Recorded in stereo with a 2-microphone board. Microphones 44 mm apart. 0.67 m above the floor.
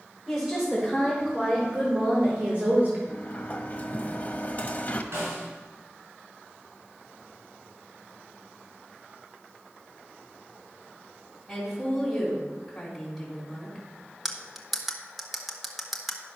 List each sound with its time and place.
0.3 s a woman speaking: 5° right (ahead or behind), 3 m; by 3.0 s 45° right (ahead or behind), 2 m
3.1 s a sliding door: 40° left (ahead or behind), 0.9 m
5.1 s a snare drum: 70° right (ahead or behind), 4.5 m
11.5 s a woman speaking: centre (ahead or behind), 4 m
14.2 s cutlery clinking: centre (ahead or behind), 1.1 m